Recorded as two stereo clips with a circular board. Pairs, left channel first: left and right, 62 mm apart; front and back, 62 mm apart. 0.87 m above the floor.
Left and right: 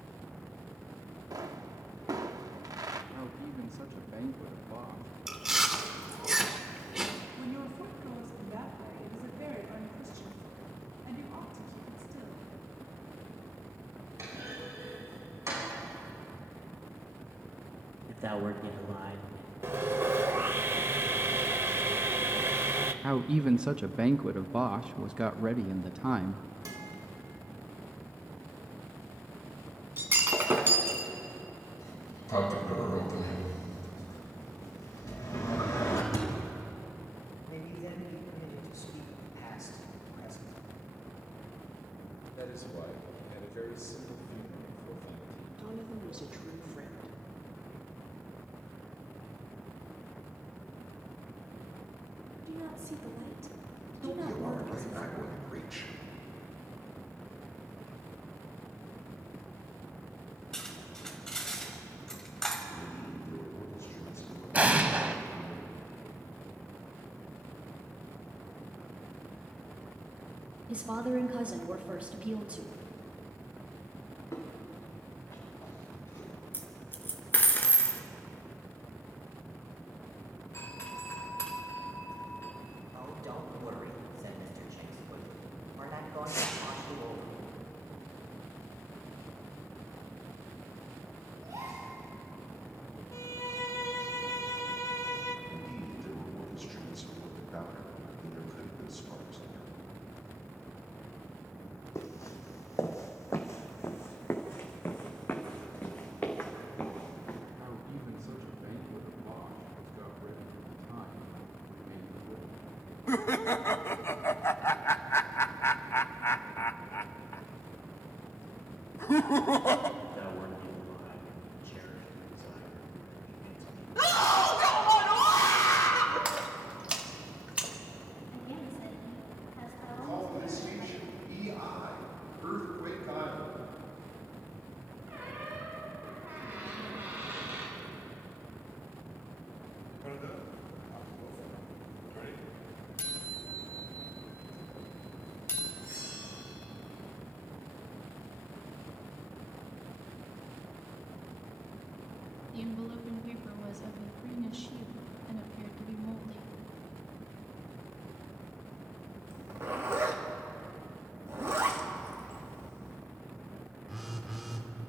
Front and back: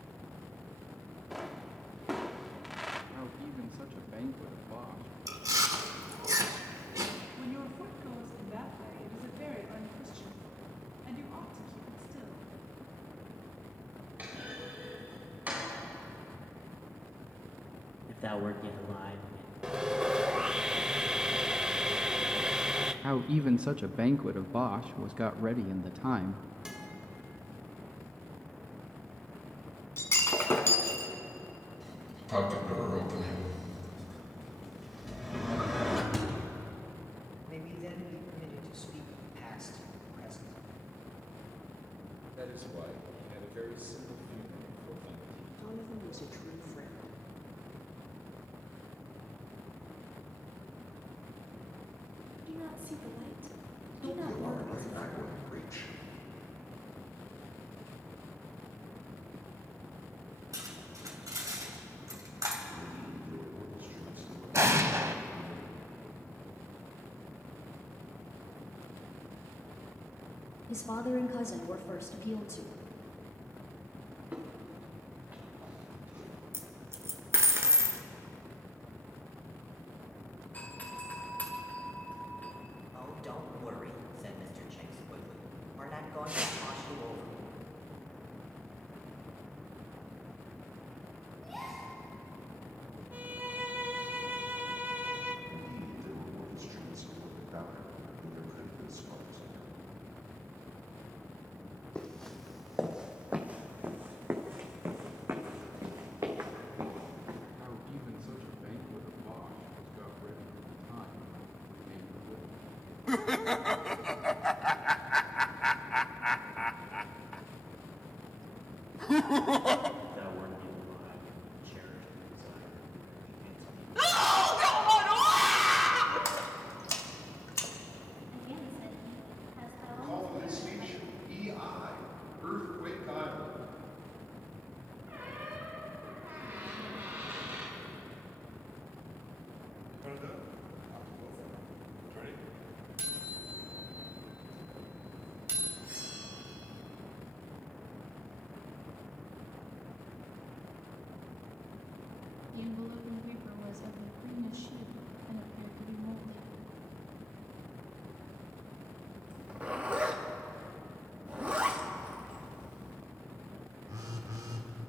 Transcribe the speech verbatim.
How even such a banquet of Bach. When your foot goes in that way, it is a very unchristian foot, and you ought to keep it still. If thou wert yet alive. How even such a banquet of Bosch was got ready in the time. How the door opening. May we then be permitted to speak of past and present. That is why he had a very simple funeral for Valentine. Jonathan was a true friend. Do not see the light. Do Don't not be alarmed by the fact we're in breach. His father and cousin were first appealed to. The enveloping paper was of a greenish hue and appeared to be moldy.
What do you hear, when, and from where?
1.3 s a pop: 90° right, 0.8 m
3.1 s a man speaking: 120° right, 1.2 m
5.3 s chewing: 170° right, 1.4 m
7.4 s a woman speaking: 110° right, 2.5 m
14.2 s a clunk: 120° right, 9.5 m
18.1 s a man speaking: 55° right, 2.0 m
19.6 s sawing: 110° right, 0.7 m
23.0 s a man speaking: 140° right, 0.5 m
26.6 s a guitar: 100° right, 2.5 m
30.0 s breaking glass: 40° right, 2 m
31.8 s a sliding door: 95° left, 5 m
36.1 s a thud: 85° left, 4.5 m
37.5 s a man speaking: 75° left, 5 m
42.4 s a man speaking: 120° left, 3 m
45.6 s a woman speaking: 20° right, 2.5 m
52.5 s a woman speaking: 125° right, 2 m
54.0 s a man speaking: 5° right, 2.5 m
60.5 s cutlery clinking: 170° left, 3 m
62.7 s a man speaking: 125° left, 7.5 m
64.5 s an explosion: 150° right, 1.4 m
70.7 s a woman speaking: 25° right, 1.9 m
74.3 s footsteps: 120° left, 4.5 m; by 76.4 s 130° left, 4 m
76.5 s a dropped coin: 140° left, 1.9 m
80.5 s a doorbell: 55° left, 5 m
82.9 s a man speaking: 90° right, 4 m
86.3 s a whoosh: 120° left, 6 m
91.4 s a gasp: 90° right, 8 m
93.1 s a violin: 120° left, 1.0 m
95.5 s a man speaking: straight behind, 4.5 m
102.0 s footsteps: 70° left, 1.7 m; by 107.4 s 155° left, 4.5 m
107.6 s a man speaking: 110° right, 2 m
113.1 s laughter: 80° left, 0.7 m
120.0 s a man speaking: 135° left, 4 m
124.0 s a scream: 90° left, 2.5 m
126.2 s a splash: 20° right, 1.9 m
128.3 s a woman speaking: 130° left, 7 m
129.9 s a man speaking: 115° right, 6 m
135.1 s a squeak: 135° right, 6.5 m
140.0 s a bicycle bell: 135° left, 3 m
145.8 s a bell: 125° right, 9 m
152.5 s a woman speaking: 175° right, 1.7 m
159.3 s a zipper: 120° right, 1.9 m
163.9 s a phone buzzing: 175° right, 1.8 m